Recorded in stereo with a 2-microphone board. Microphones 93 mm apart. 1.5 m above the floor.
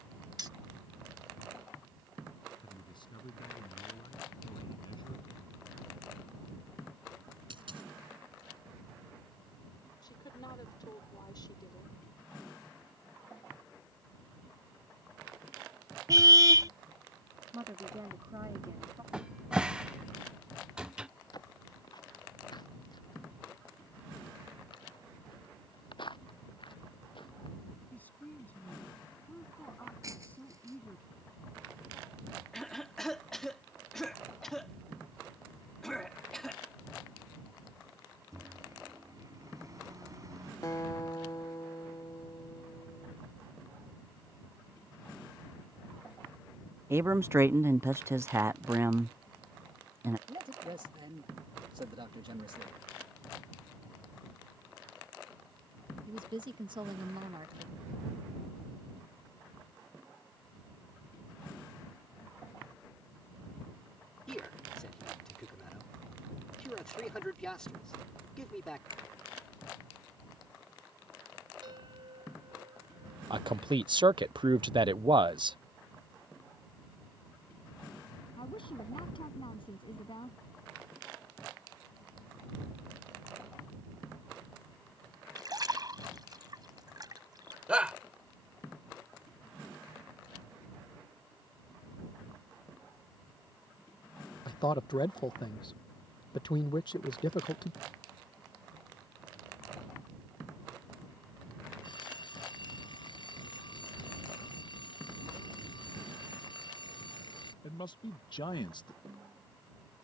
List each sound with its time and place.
0.4 s keys jangling: 45° right (ahead or behind)
2.6 s a man speaking: 60° left (ahead or behind)
7.5 s a dropped coin: 65° right (ahead or behind)
10.0 s a woman speaking: 50° left (ahead or behind)
16.1 s a car horn: 40° right (ahead or behind)
17.5 s a woman speaking: 40° right (ahead or behind)
19.1 s a cupboard door: 10° right (ahead or behind)
21.3 s footsteps: 50° left (ahead or behind); by 27.6 s 70° left (ahead or behind)
27.9 s a woman speaking: 15° left (ahead or behind)
30.0 s breaking glass: 40° right (ahead or behind)
32.5 s a cough: 5° left (ahead or behind)
38.3 s a microwave: 40° right (ahead or behind)
40.6 s a guitar: 40° left (ahead or behind)
46.9 s a man speaking: 25° right (ahead or behind)
50.3 s a man speaking: 60° right (ahead or behind)
56.1 s a woman speaking: 60° right (ahead or behind)
64.3 s a man speaking: 5° left (ahead or behind)
68.9 s a finger snap: 65° right (ahead or behind)
71.6 s a bell: 55° right (ahead or behind)
73.3 s a man speaking: 60° right (ahead or behind)
78.4 s a woman speaking: 65° left (ahead or behind)
85.3 s a splash: 45° right (ahead or behind)
87.7 s a shout: 10° right (ahead or behind)
94.5 s a man speaking: 55° left (ahead or behind)
101.8 s a phone ringing: 60° left (ahead or behind)
107.6 s a man speaking: 60° left (ahead or behind)
109.0 s a snare drum: 85° right